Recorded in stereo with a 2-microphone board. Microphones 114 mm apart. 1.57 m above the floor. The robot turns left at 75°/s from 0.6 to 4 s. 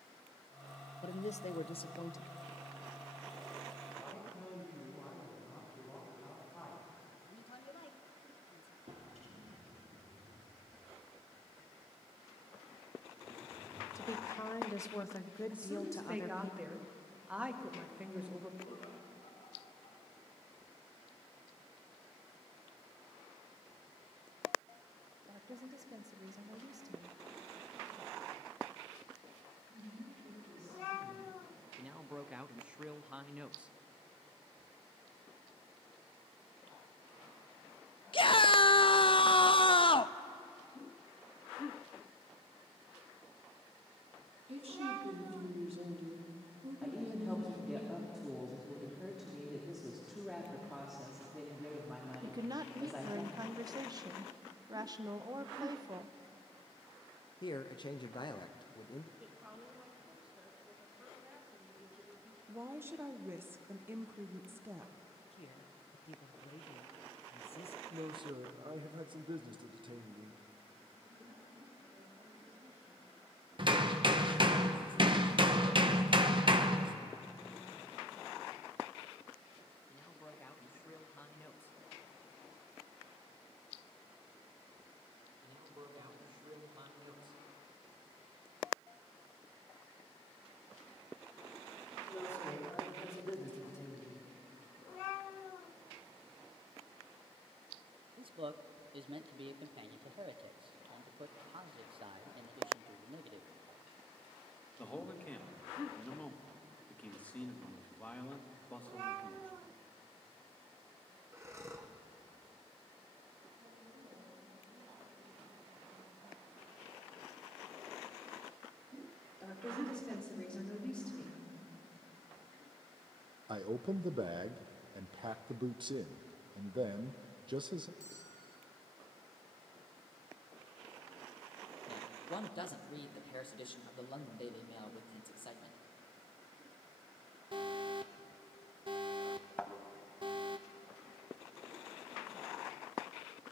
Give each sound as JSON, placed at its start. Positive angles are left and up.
{"t": 1.0, "sound": "a man speaking", "azimuth_deg": 115, "distance_m": 0.8}
{"t": 3.9, "sound": "a man speaking", "side_deg": 20, "distance_m": 9.0}
{"t": 7.3, "sound": "a woman speaking", "side_deg": 55, "distance_m": 1.1}
{"t": 8.9, "sound": "a drawer", "side_deg": -70, "distance_m": 5.5}
{"t": 13.9, "sound": "a woman speaking", "side_deg": 25, "distance_m": 1.1}
{"t": 15.5, "sound": "a woman speaking", "side_deg": -10, "distance_m": 1.9}
{"t": 18.6, "sound": "laughter", "side_deg": 70, "distance_m": 6.5}
{"t": 25.3, "sound": "a woman speaking", "side_deg": -30, "distance_m": 1.2}
{"t": 29.7, "sound": "a woman speaking", "side_deg": -75, "distance_m": 8.0}
{"t": 31.8, "sound": "a man speaking", "side_deg": -10, "distance_m": 0.6}
{"t": 38.1, "sound": "a scream", "side_deg": 50, "distance_m": 0.5}
{"t": 44.5, "sound": "a woman speaking", "side_deg": -65, "distance_m": 4.0}
{"t": 46.8, "sound": "a woman speaking", "side_deg": -5, "distance_m": 3.0}
{"t": 52.2, "sound": "a woman speaking", "side_deg": -35, "distance_m": 1.0}
{"t": 57.4, "sound": "a man speaking", "side_deg": 40, "distance_m": 0.9}
{"t": 59.2, "sound": "a woman speaking", "side_deg": -10, "distance_m": 2.5}
{"t": 62.5, "sound": "a woman speaking", "side_deg": -20, "distance_m": 0.9}
{"t": 65.3, "sound": "a man speaking", "side_deg": 60, "distance_m": 1.3}
{"t": 67.9, "sound": "a man speaking", "side_deg": -45, "distance_m": 1.4}
{"t": 70.9, "sound": "a woman speaking", "side_deg": -60, "distance_m": 9.5}
{"t": 73.6, "sound": "hammering", "side_deg": -45, "distance_m": 1.1}
{"t": 79.9, "sound": "a man speaking", "side_deg": 20, "distance_m": 1.2}
{"t": 85.4, "sound": "a man speaking", "side_deg": -45, "distance_m": 3.5}
{"t": 92.1, "sound": "a man speaking", "side_deg": 25, "distance_m": 4.5}
{"t": 98.2, "sound": "a man speaking", "side_deg": -50, "distance_m": 1.2}
{"t": 104.8, "sound": "a man speaking", "side_deg": 15, "distance_m": 1.9}
{"t": 111.3, "sound": "breathing", "side_deg": -25, "distance_m": 1.6}
{"t": 113.6, "sound": "a woman speaking", "side_deg": -65, "distance_m": 9.5}
{"t": 119.4, "sound": "a woman speaking", "side_deg": 10, "distance_m": 4.0}
{"t": 123.5, "sound": "a man speaking", "side_deg": -45, "distance_m": 0.6}
{"t": 128.0, "sound": "a bell", "side_deg": 30, "distance_m": 6.5}
{"t": 131.9, "sound": "a man speaking", "side_deg": 45, "distance_m": 1.5}
{"t": 137.5, "sound": "an alarm", "side_deg": -45, "distance_m": 1.1}
{"t": 139.6, "sound": "a thud", "side_deg": 15, "distance_m": 1.6}